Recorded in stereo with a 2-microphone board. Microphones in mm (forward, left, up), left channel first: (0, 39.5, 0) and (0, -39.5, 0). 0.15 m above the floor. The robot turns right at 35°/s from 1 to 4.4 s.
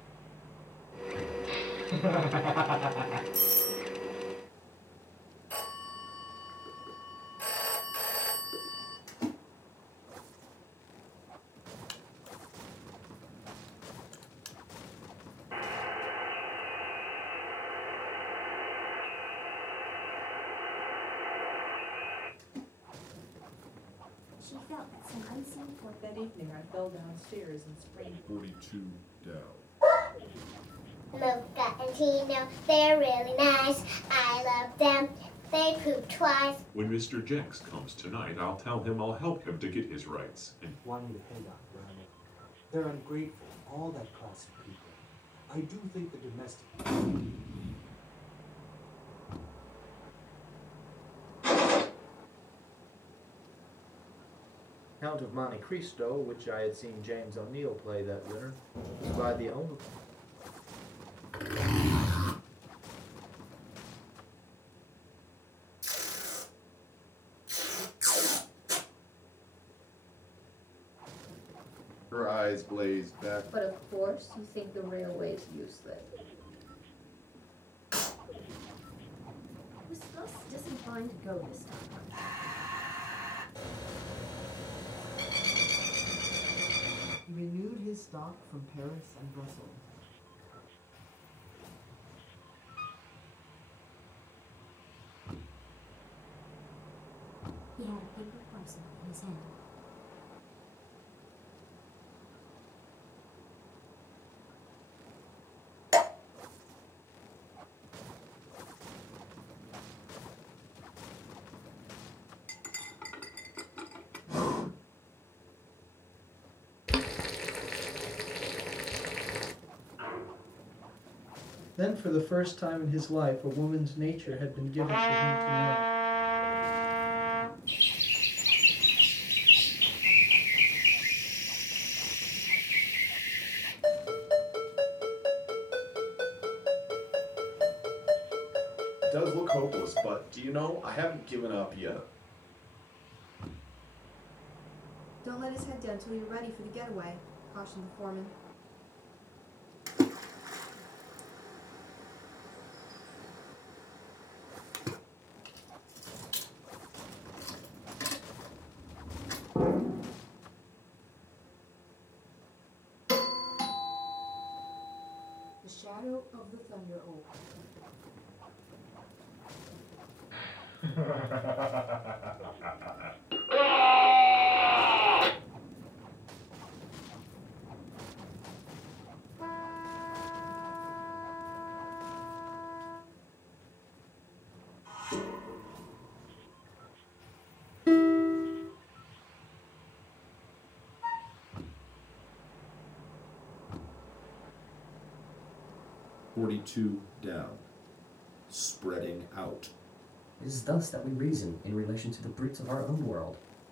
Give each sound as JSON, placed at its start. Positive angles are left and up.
{"t": 1.5, "sound": "laughter", "side_deg": -10, "distance_m": 1.2}
{"t": 3.3, "sound": "a doorbell", "side_deg": -40, "distance_m": 2.5}
{"t": 5.5, "sound": "a phone ringing", "side_deg": 25, "distance_m": 1.2}
{"t": 9.1, "sound": "a splash", "side_deg": 45, "distance_m": 1.9}
{"t": 11.9, "sound": "a crack", "side_deg": 10, "distance_m": 0.8}
{"t": 15.5, "sound": "a buzzer", "side_deg": -30, "distance_m": 1.1}
{"t": 22.4, "sound": "a splash", "side_deg": -30, "distance_m": 2.5}
{"t": 24.4, "sound": "a woman speaking", "side_deg": 35, "distance_m": 1.8}
{"t": 26.0, "sound": "a woman speaking", "side_deg": -10, "distance_m": 1.9}
{"t": 28.3, "sound": "a man speaking", "side_deg": 0, "distance_m": 1.2}
{"t": 29.8, "sound": "a dog barking", "side_deg": 45, "distance_m": 2.0}
{"t": 31.1, "sound": "singing", "side_deg": 50, "distance_m": 2.0}
{"t": 36.7, "sound": "a man speaking", "side_deg": 10, "distance_m": 1.3}
{"t": 40.8, "sound": "a man speaking", "side_deg": 50, "distance_m": 2.5}
{"t": 46.7, "sound": "a gunshot", "side_deg": 10, "distance_m": 0.6}
{"t": 51.4, "sound": "a gunshot", "side_deg": 15, "distance_m": 1.4}
{"t": 55.0, "sound": "a man speaking", "side_deg": 25, "distance_m": 1.8}
{"t": 58.8, "sound": "a cupboard door", "side_deg": 50, "distance_m": 1.6}
{"t": 61.3, "sound": "a zipper", "side_deg": 20, "distance_m": 1.9}
{"t": 65.8, "sound": "tape being pulled", "side_deg": -45, "distance_m": 1.9}
{"t": 72.1, "sound": "a man speaking", "side_deg": 30, "distance_m": 1.2}
{"t": 73.5, "sound": "a woman speaking", "side_deg": 40, "distance_m": 1.6}
{"t": 77.9, "sound": "a clap", "side_deg": 10, "distance_m": 1.8}
{"t": 79.8, "sound": "a woman speaking", "side_deg": -20, "distance_m": 1.0}
{"t": 82.1, "sound": "breathing", "side_deg": -35, "distance_m": 0.8}
{"t": 83.5, "sound": "a bird", "side_deg": 60, "distance_m": 1.4}
{"t": 87.3, "sound": "a man speaking", "side_deg": -30, "distance_m": 1.2}
{"t": 92.8, "sound": "a piano", "side_deg": 45, "distance_m": 2.5}
{"t": 97.8, "sound": "a woman speaking", "side_deg": -25, "distance_m": 1.1}
{"t": 105.9, "sound": "dripping", "side_deg": -45, "distance_m": 0.6}
{"t": 112.5, "sound": "cutlery clinking", "side_deg": 20, "distance_m": 0.6}
{"t": 114.3, "sound": "breathing", "side_deg": 45, "distance_m": 2.0}
{"t": 116.9, "sound": "boiling", "side_deg": 5, "distance_m": 0.5}
{"t": 120.0, "sound": "a clunk", "side_deg": -30, "distance_m": 1.4}
{"t": 121.8, "sound": "a man speaking", "side_deg": 5, "distance_m": 1.6}
{"t": 124.8, "sound": "a trumpet", "side_deg": 5, "distance_m": 1.0}
{"t": 127.7, "sound": "a bird", "side_deg": 40, "distance_m": 0.9}
{"t": 133.8, "sound": "a ringtone", "side_deg": 65, "distance_m": 1.7}
{"t": 139.0, "sound": "a man speaking", "side_deg": -20, "distance_m": 1.9}
{"t": 145.2, "sound": "a woman speaking", "side_deg": -30, "distance_m": 1.4}
{"t": 149.9, "sound": "a splash", "side_deg": -50, "distance_m": 0.5}
{"t": 155.4, "sound": "keys jangling", "side_deg": 35, "distance_m": 1.1}
{"t": 159.6, "sound": "an explosion", "side_deg": -25, "distance_m": 1.1}
{"t": 163.1, "sound": "a doorbell", "side_deg": -35, "distance_m": 2.0}
{"t": 165.6, "sound": "a woman speaking", "side_deg": -40, "distance_m": 1.8}
{"t": 170.3, "sound": "laughter", "side_deg": 40, "distance_m": 1.7}
{"t": 173.3, "sound": "a scream", "side_deg": 15, "distance_m": 1.3}
{"t": 179.4, "sound": "a trumpet", "side_deg": 40, "distance_m": 1.0}
{"t": 184.8, "sound": "dishes clattering", "side_deg": 50, "distance_m": 1.3}
{"t": 187.9, "sound": "a guitar", "side_deg": 15, "distance_m": 1.5}
{"t": 191.0, "sound": "a flute", "side_deg": 30, "distance_m": 1.2}
{"t": 196.3, "sound": "a man speaking", "side_deg": 0, "distance_m": 1.2}
{"t": 200.4, "sound": "a man speaking", "side_deg": 50, "distance_m": 1.5}